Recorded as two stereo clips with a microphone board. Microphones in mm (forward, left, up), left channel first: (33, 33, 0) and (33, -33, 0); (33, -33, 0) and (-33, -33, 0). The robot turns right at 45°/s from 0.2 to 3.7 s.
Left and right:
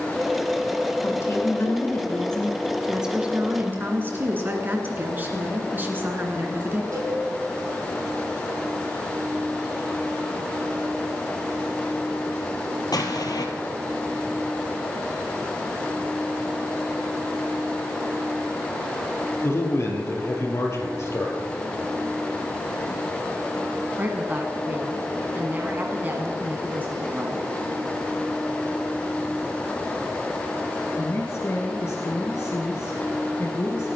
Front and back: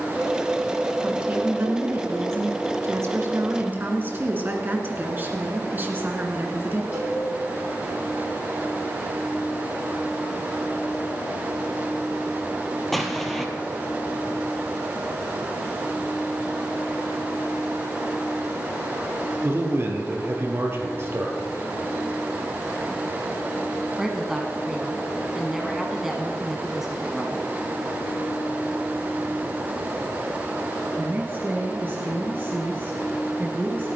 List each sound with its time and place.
1.0 s a woman speaking: 105° left, 2 m; by 6.8 s 135° right, 2 m
6.9 s a cowbell: 115° right, 6.5 m
12.9 s an explosion: 90° left, 1.7 m
19.4 s a man speaking: 135° left, 3.5 m
24.0 s a woman speaking: 100° right, 1.1 m
30.9 s a woman speaking: 125° left, 2 m